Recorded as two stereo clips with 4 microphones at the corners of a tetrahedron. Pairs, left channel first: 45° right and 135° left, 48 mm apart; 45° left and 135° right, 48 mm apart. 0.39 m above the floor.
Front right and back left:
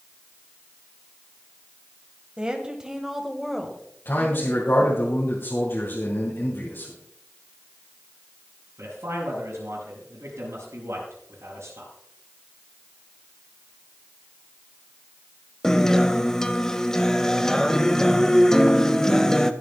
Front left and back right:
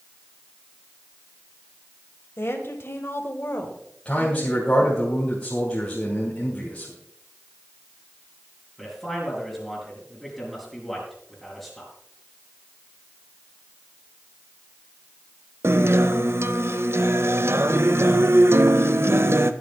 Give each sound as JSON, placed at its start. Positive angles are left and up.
{"t": 2.4, "sound": "a woman speaking", "azimuth_deg": 70, "distance_m": 2.0}
{"t": 4.0, "sound": "a man speaking", "azimuth_deg": -20, "distance_m": 3.0}
{"t": 8.8, "sound": "a man speaking", "azimuth_deg": 130, "distance_m": 7.5}
{"t": 15.6, "sound": "a guitar", "azimuth_deg": -120, "distance_m": 0.7}